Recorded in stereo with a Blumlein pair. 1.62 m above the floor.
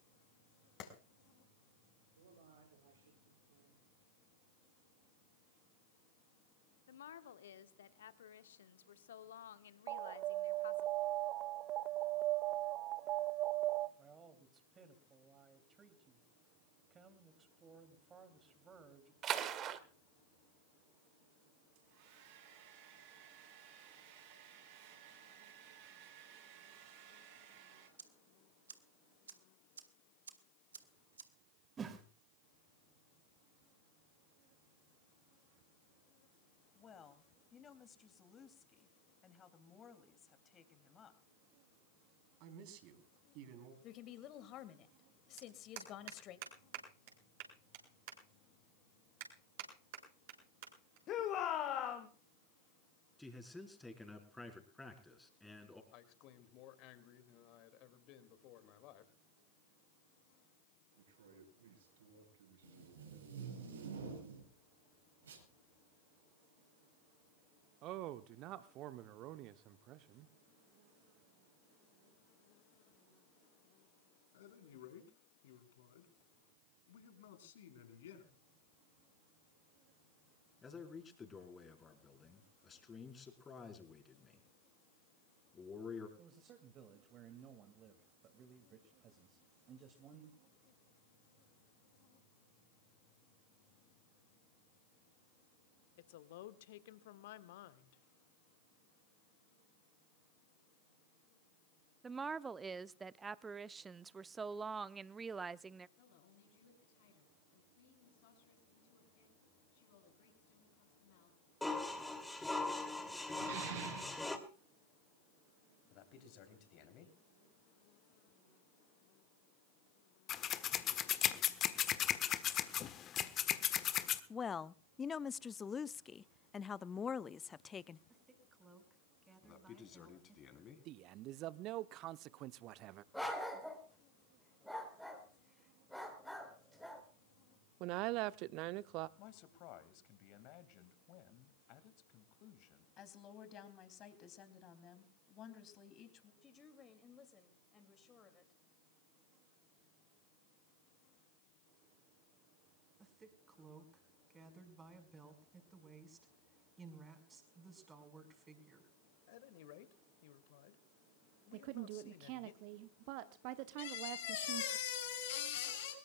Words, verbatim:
The marvel is that apparitions were so long in realizing their possibility. By all that's pitiful, I entreat you, come and explore the farthest verge. Well, you know Mister Zalewski and how the Morleys have taken him up. I miss you, even more. There can be little harm in it, since he has gone astray. She has since taken up private practice, and... I exclaimed, more angry than I had ever been before in my life. I'll try at least to walk your shoes. Oh, do not form an erroneous impression. At any rate, he replied, we have not seen any yet. As I reached the doorway of our building, a strange surprise awaited me. A warrior... There was a certain village wherein no one lived, but really rich peasants, and just one... It's a load taken from my mind. The marvel is that apparitions were so long in realizing their... Will that be deserting to the enemy? Well, you know Mister Zalewski and how the Morleys have taken a thick cloak gathered Will that be deserting to the enemy? The end is of no consequence whatever. When I left at nine o'clock... My surprise can be imagined when, at its conclusion... As lower down my sight descended on them, wondrously each... She drew rein and listened, and was sure of it. A thick cloak, gathered by a belt at the waist, enwraps the stalwart figure. At any rate, he replied. They couldn't do it mechanically, but by the time the last machine...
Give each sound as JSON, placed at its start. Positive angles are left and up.
{"t": 0.8, "sound": "a clap", "azimuth_deg": 35, "distance_m": 5.0}
{"t": 2.1, "sound": "a man speaking", "azimuth_deg": -65, "distance_m": 6.5}
{"t": 6.9, "sound": "a woman speaking", "azimuth_deg": 65, "distance_m": 1.3}
{"t": 9.9, "sound": "an alarm", "azimuth_deg": -35, "distance_m": 0.6}
{"t": 14.0, "sound": "a man speaking", "azimuth_deg": -20, "distance_m": 3.0}
{"t": 19.2, "sound": "a splash", "azimuth_deg": -30, "distance_m": 1.5}
{"t": 21.8, "sound": "a hair dryer", "azimuth_deg": -45, "distance_m": 8.0}
{"t": 28.0, "sound": "ticking", "azimuth_deg": -70, "distance_m": 1.6}
{"t": 31.8, "sound": "a whoosh", "azimuth_deg": -20, "distance_m": 2.0}
{"t": 36.8, "sound": "a woman speaking", "azimuth_deg": 20, "distance_m": 3.0}
{"t": 42.4, "sound": "a man speaking", "azimuth_deg": -45, "distance_m": 4.0}
{"t": 43.8, "sound": "a woman speaking", "azimuth_deg": 35, "distance_m": 2.0}
{"t": 45.4, "sound": "a clap", "azimuth_deg": -50, "distance_m": 7.0}
{"t": 51.1, "sound": "a shout", "azimuth_deg": 35, "distance_m": 1.8}
{"t": 53.2, "sound": "a man speaking", "azimuth_deg": 5, "distance_m": 4.5}
{"t": 55.9, "sound": "a man speaking", "azimuth_deg": 40, "distance_m": 2.5}
{"t": 61.0, "sound": "a man speaking", "azimuth_deg": -60, "distance_m": 10.0}
{"t": 62.6, "sound": "tape being pulled", "azimuth_deg": -65, "distance_m": 6.5}
{"t": 67.8, "sound": "a man speaking", "azimuth_deg": -40, "distance_m": 0.9}
{"t": 74.3, "sound": "a man speaking", "azimuth_deg": 55, "distance_m": 4.5}
{"t": 80.6, "sound": "a man speaking", "azimuth_deg": 20, "distance_m": 4.5}
{"t": 86.2, "sound": "a man speaking", "azimuth_deg": -35, "distance_m": 2.0}
{"t": 96.0, "sound": "a woman speaking", "azimuth_deg": 55, "distance_m": 1.3}
{"t": 102.0, "sound": "a woman speaking", "azimuth_deg": -15, "distance_m": 0.7}
{"t": 106.0, "sound": "a woman speaking", "azimuth_deg": 50, "distance_m": 6.0}
{"t": 111.6, "sound": "dishes clattering", "azimuth_deg": 5, "distance_m": 2.5}
{"t": 113.4, "sound": "a door slam", "azimuth_deg": -55, "distance_m": 6.5}
{"t": 115.9, "sound": "a man speaking", "azimuth_deg": 40, "distance_m": 3.5}
{"t": 120.3, "sound": "scissors", "azimuth_deg": 30, "distance_m": 1.3}
{"t": 124.3, "sound": "a woman speaking", "azimuth_deg": 20, "distance_m": 0.6}
{"t": 128.1, "sound": "a woman speaking", "azimuth_deg": -15, "distance_m": 6.0}
{"t": 129.4, "sound": "a man speaking", "azimuth_deg": 30, "distance_m": 3.5}
{"t": 130.8, "sound": "a man speaking", "azimuth_deg": -35, "distance_m": 0.6}
{"t": 133.1, "sound": "a dog barking", "azimuth_deg": 0, "distance_m": 3.5}
{"t": 137.8, "sound": "a woman speaking", "azimuth_deg": -40, "distance_m": 0.6}
{"t": 139.2, "sound": "a man speaking", "azimuth_deg": 40, "distance_m": 2.0}
{"t": 143.0, "sound": "a woman speaking", "azimuth_deg": 30, "distance_m": 3.0}
{"t": 146.4, "sound": "a woman speaking", "azimuth_deg": 20, "distance_m": 2.5}
{"t": 153.0, "sound": "a woman speaking", "azimuth_deg": -20, "distance_m": 5.0}
{"t": 159.3, "sound": "a man speaking", "azimuth_deg": 55, "distance_m": 1.7}
{"t": 161.5, "sound": "a woman speaking", "azimuth_deg": -45, "distance_m": 0.9}
{"t": 163.8, "sound": "a squeak", "azimuth_deg": 55, "distance_m": 6.5}